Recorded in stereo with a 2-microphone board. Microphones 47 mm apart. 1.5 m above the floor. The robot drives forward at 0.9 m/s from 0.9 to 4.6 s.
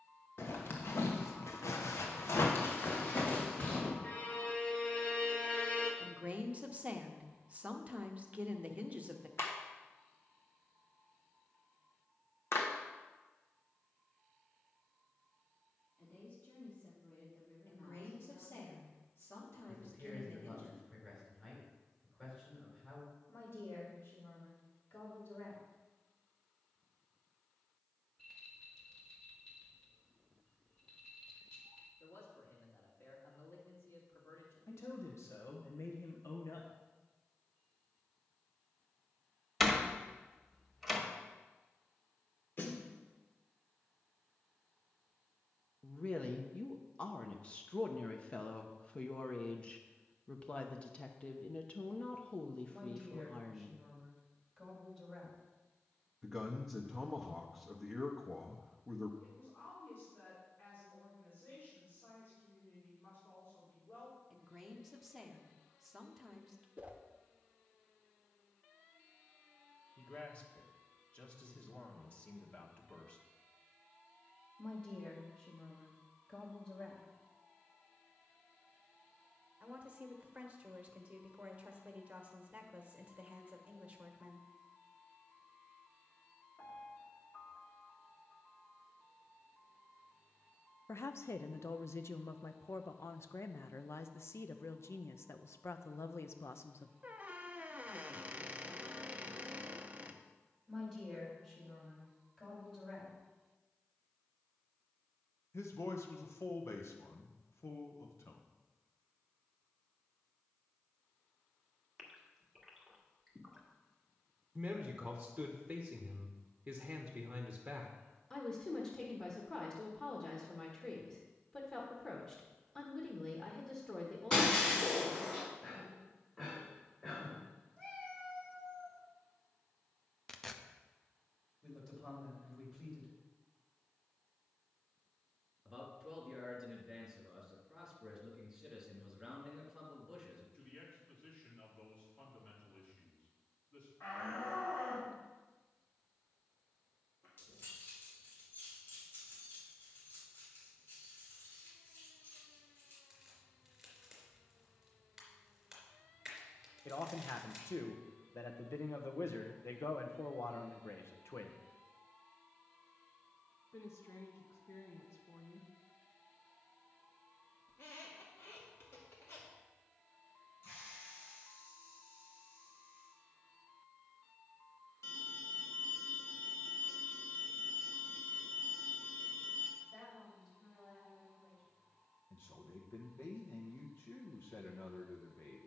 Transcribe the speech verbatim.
And grains of sand sometimes get in the hinges of the A day's journey separated the river and Nile grains of sand As sometimes the get in pyramids the of hinges. Luxor progressed in height, the question of how My dear, she murmured, God will direct. There was for him in that affair a malignancy of perverted gen- I told him so and made him own up. Really, you are an extraordinary fellow, for your age, replied the detective in a tone not wholly My free from dear, irony. She murmured, God will direct. The guns and tomahawks of the Iroquois were the It was obvious that, as an organization, the science community must also be well. And grains of sand sometimes He grasped it, just as his lungs seemed about to burst. My dear, she murmured, God will direct. I want to see what the French jewelers can do before I trust Lady Jocelyn's necklace into the hands of English workmen. Perhaps hid in the dull residuum of my poor but honest grey matter lies the seed of real genius that will sprout the loveliest blossoms of... My dear, she murmured, God will direct. His voice was a full bass one, full of tone. Merdyakov stood facing him, his hands behind his back. I was too much taken by surprise to apologize for my trees, but felt reproached. Unwittingly, I had destroyed the old... We looked upon them, and we pleaded. About twelve yards in advance of us, a prosperous-looking citizen was rounding a clump of bushes. To the exposition of those fundamental issues. This... It often happens, too, that at the bidding of the wizard, they go and pour water on the graves of Twig. It's been a strange experience for you. At that moment, Marilla had a revelation. And so they've been bathing you too, said another to the bathing.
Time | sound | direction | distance
0.4 | a zipper | 60° left (ahead or behind) | 1.3 m
4.0 | a violin | 40° left (ahead or behind) | 1.0 m
6.0 | a woman speaking | 25° right (ahead or behind) | 0.9 m
9.4 | a clap | 65° left (ahead or behind) | 1.3 m
16.0 | a woman speaking | 30° left (ahead or behind) | 4 m
17.7 | a woman speaking | 60° left (ahead or behind) | 3 m
19.7 | a man speaking | 10° left (ahead or behind) | 5 m
23.3 | a woman speaking | 55° left (ahead or behind) | 3 m
28.2 | a rattle | 15° left (ahead or behind) | 1.7 m
32.0 | a man speaking | 75° left (ahead or behind) | 2.5 m
34.7 | a man speaking | 80° left | 1.3 m
39.6 | a door slam | 5° left (ahead or behind) | 1.4 m
42.6 | a snare drum | 45° left (ahead or behind) | 1.6 m
45.8 | a woman speaking | 20° left (ahead or behind) | 0.7 m
52.7 | a woman speaking | centre (ahead or behind) | 3 m
56.2 | a man speaking | 5° left (ahead or behind) | 0.8 m
59.2 | a woman speaking | 50° left (ahead or behind) | 5 m
64.3 | a woman speaking | 5° right (ahead or behind) | 1.1 m
66.8 | a whoosh | 35° right (ahead or behind) | 0.8 m
70.0 | a man speaking | 35° left (ahead or behind) | 1.2 m
74.6 | a woman speaking | 30° left (ahead or behind) | 1.1 m
79.6 | a woman speaking | 25° right (ahead or behind) | 1.2 m
86.6 | a piano | 65° left (ahead or behind) | 2.5 m
90.9 | a woman speaking | 65° left (ahead or behind) | 0.6 m
97.0 | a squeak | 30° right (ahead or behind) | 0.6 m
100.7 | a woman speaking | 5° left (ahead or behind) | 5 m
105.5 | a man speaking | 70° left (ahead or behind) | 1.3 m
112.0 | a gasp | centre (ahead or behind) | 1.6 m
114.5 | a man speaking | 20° right (ahead or behind) | 1.0 m
118.3 | a woman speaking | 20° left (ahead or behind) | 1.2 m
124.3 | breaking glass | 15° left (ahead or behind) | 5 m
125.6 | a cough | 10° left (ahead or behind) | 4.5 m
127.8 | a cat meowing | 20° left (ahead or behind) | 2.5 m
130.3 | tearing paper | 5° left (ahead or behind) | 0.6 m
131.6 | a man speaking | 5° left (ahead or behind) | 3.5 m
135.7 | a man speaking | 10° right (ahead or behind) | 2.5 m
140.5 | a man speaking | 25° left (ahead or behind) | 3.5 m
144.0 | a shout | 65° left (ahead or behind) | 4 m
147.4 | keys jangling | 45° left (ahead or behind) | 3.5 m
153.1 | a crack | 10° right (ahead or behind) | 3 m
156.8 | a man speaking | 70° left (ahead or behind) | 0.9 m
163.7 | a woman speaking | 70° left (ahead or behind) | 1.3 m
167.7 | a squeak | 55° left (ahead or behind) | 2 m
170.6 | a hiss | 50° left (ahead or behind) | 4 m
175.0 | an alarm | 80° left | 1.6 m
179.8 | a woman speaking | 10° left (ahead or behind) | 5 m
182.3 | a man speaking | 55° left (ahead or behind) | 1.0 m